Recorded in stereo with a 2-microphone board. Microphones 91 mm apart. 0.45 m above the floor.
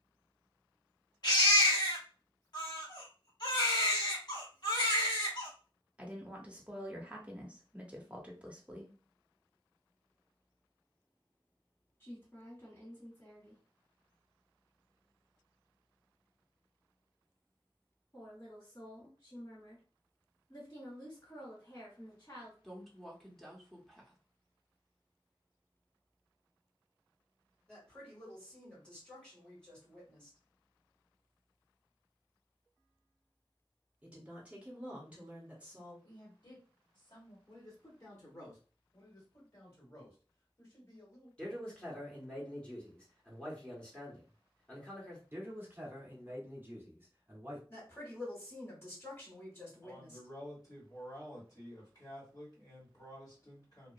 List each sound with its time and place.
1.2 s a baby crying: 50° left (ahead or behind), 1.3 m
6.0 s a woman speaking: 15° right (ahead or behind), 0.7 m
12.0 s a woman speaking: 25° left (ahead or behind), 1.5 m
18.1 s a woman speaking: 30° left (ahead or behind), 1.4 m
22.6 s a woman speaking: centre (ahead or behind), 0.7 m
27.7 s a woman speaking: 10° left (ahead or behind), 1.8 m
34.0 s a woman speaking: 15° right (ahead or behind), 1.2 m
36.0 s a woman speaking: 55° left (ahead or behind), 1.5 m
37.5 s a man speaking: 25° left (ahead or behind), 0.9 m
38.9 s a man speaking: 40° left (ahead or behind), 1.5 m
41.4 s a man speaking: 10° left (ahead or behind), 1.0 m
45.3 s a man speaking: 20° right (ahead or behind), 1.0 m
47.7 s a woman speaking: 25° left (ahead or behind), 1.1 m
49.8 s a man speaking: 40° left (ahead or behind), 1.7 m